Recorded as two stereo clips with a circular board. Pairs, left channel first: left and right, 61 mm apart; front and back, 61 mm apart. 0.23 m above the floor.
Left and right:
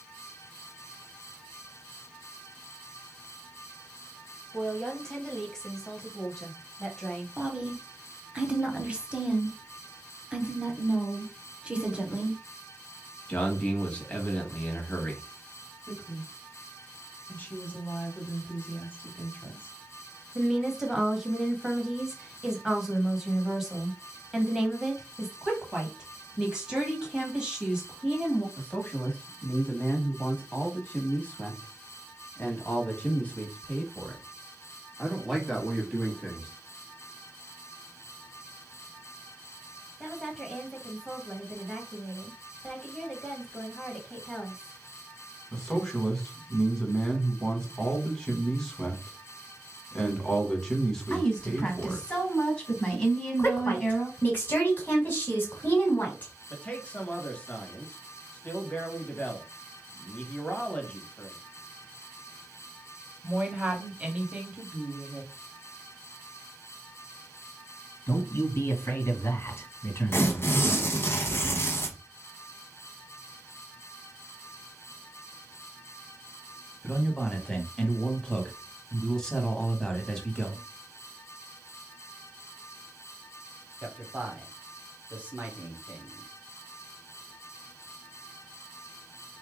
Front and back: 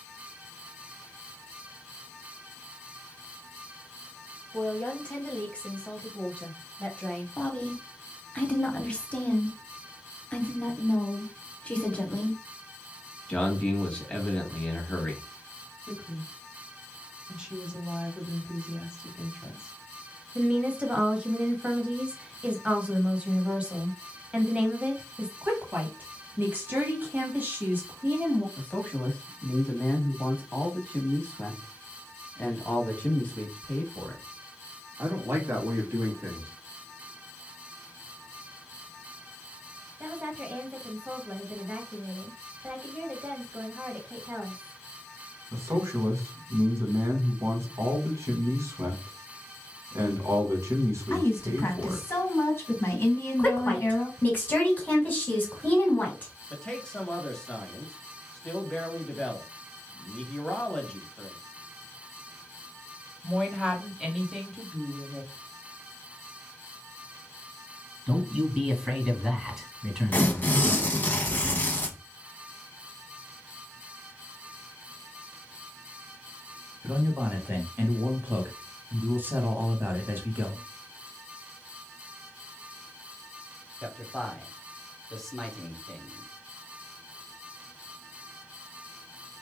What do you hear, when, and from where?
4.5 s a woman speaking: 25° left, 1.0 m
7.4 s a woman speaking: 40° right, 1.0 m
13.3 s a man speaking: 55° left, 1.3 m
15.9 s a woman speaking: 120° left, 1.4 m
20.4 s a woman speaking: 160° right, 0.9 m
25.4 s a woman speaking: 160° right, 1.4 m
28.6 s a man speaking: 45° left, 1.4 m
35.0 s a man speaking: 170° right, 1.6 m
40.0 s a woman speaking: 175° right, 1.0 m
45.5 s a man speaking: 165° left, 1.5 m
51.1 s a woman speaking: 20° left, 1.9 m
53.4 s a woman speaking: 50° left, 1.7 m
56.5 s a man speaking: 65° left, 1.1 m
63.2 s a woman speaking: 110° right, 1.0 m
68.1 s a man speaking: 100° left, 1.6 m
70.1 s tearing paper: 55° left, 0.9 m
76.8 s a man speaking: 160° left, 1.1 m
83.8 s a man speaking: 90° right, 1.1 m